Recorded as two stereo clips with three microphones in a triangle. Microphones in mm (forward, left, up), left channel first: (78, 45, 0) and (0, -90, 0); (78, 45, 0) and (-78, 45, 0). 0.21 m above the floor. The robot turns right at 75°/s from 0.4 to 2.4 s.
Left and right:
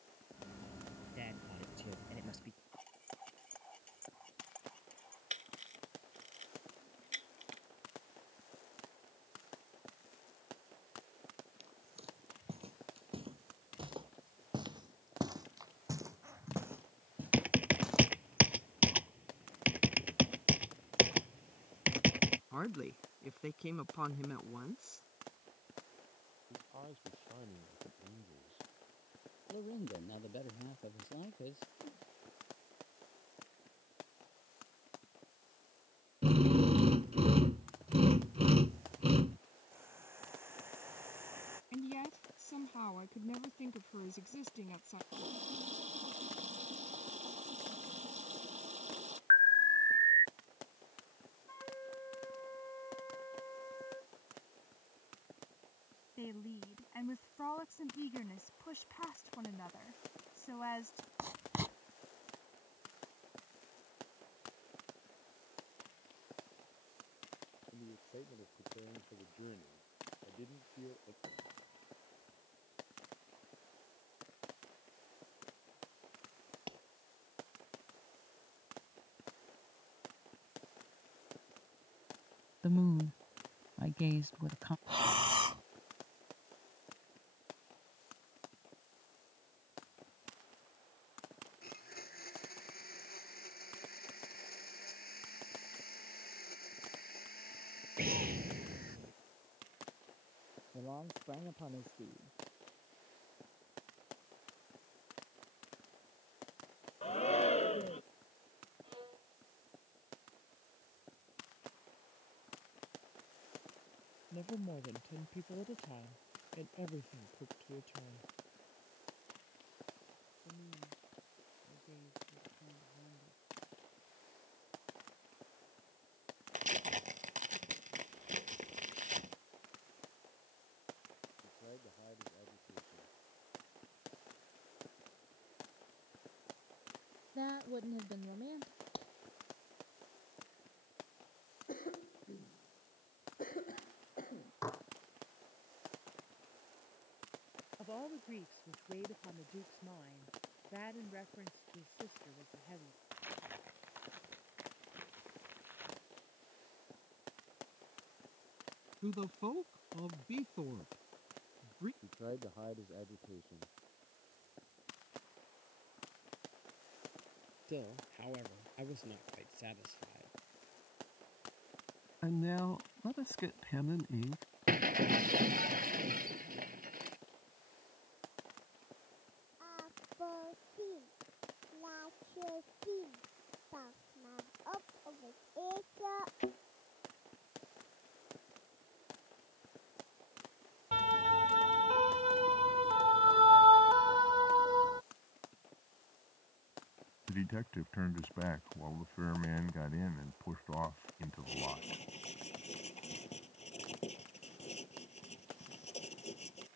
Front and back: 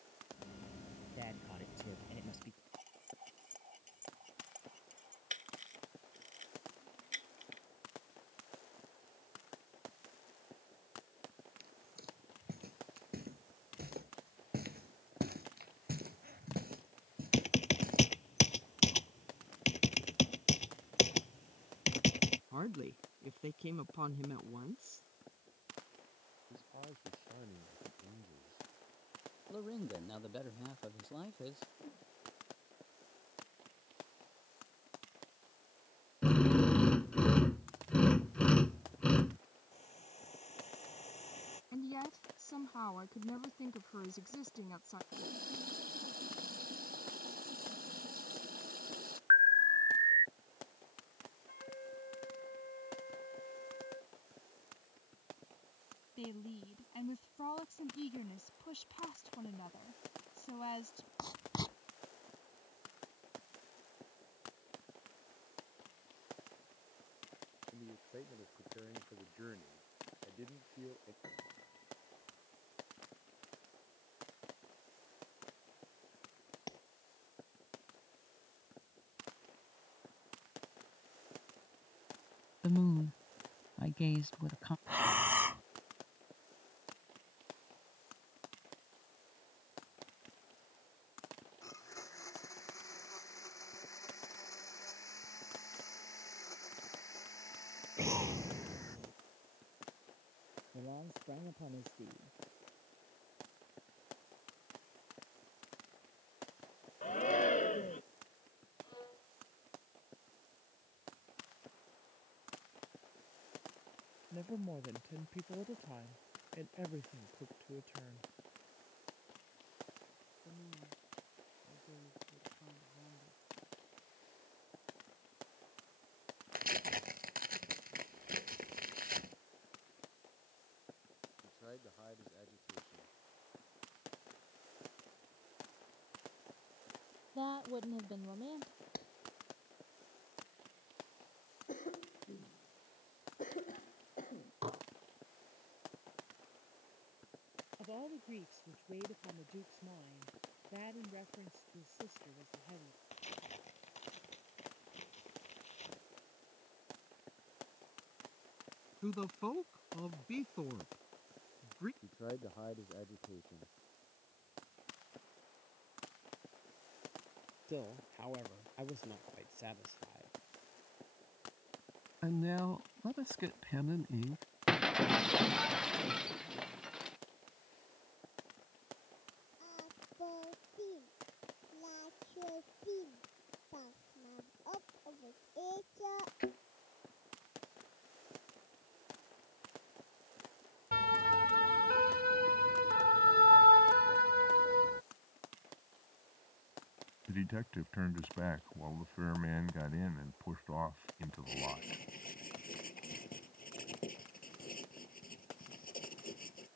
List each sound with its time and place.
1.1 s a man speaking: 120° right; by 2.6 s 25° right
2.7 s cutlery clinking: 145° left
5.3 s a camera shutter: 155° right
11.6 s footsteps: 170° right; by 18.1 s 150° left
17.3 s typing on a keyboard: 40° right
22.5 s a woman speaking: 155° left
26.5 s a man speaking: 165° right
29.5 s a man speaking: 90° left
31.8 s a whoosh: 55° left
36.2 s a drill: 80° right
39.7 s boiling: 45° right
41.7 s a woman speaking: 55° left
45.1 s a running tap: 160° right
49.3 s an alarm: 145° right
51.5 s a flute: 15° right
56.2 s a woman speaking: 5° right
61.2 s writing: 50° right
67.7 s a man speaking: 105° left
71.2 s a piano: 65° right
76.7 s a clap: 65° right
82.6 s a woman speaking: 65° right
84.9 s breathing: 115° right
91.6 s a blender: 70° left
98.0 s an explosion: 110° right
100.7 s a man speaking: 165° left
107.0 s a shout: 20° left
108.8 s a violin: 65° right
114.3 s a woman speaking: 105° left
120.4 s a woman speaking: 75° left
126.5 s tearing paper: 155° right
131.4 s a man speaking: 90° left
137.3 s a woman speaking: 125° right
138.9 s a clap: 10° left
141.7 s a cough: 35° left
144.6 s dishes clattering: 130° left
147.8 s a woman speaking: 140° left
153.1 s tearing paper: 45° right
159.0 s a woman speaking: 85° right
162.0 s a man speaking: 65° right
167.7 s a man speaking: 105° right
172.2 s a woman speaking: 120° left
174.7 s breaking glass: 95° right
179.6 s singing: 40° right
186.4 s a thud: 20° left
190.9 s a siren: 160° right; by 195.0 s 175° left
197.3 s a man speaking: 115° left
201.5 s writing: 15° left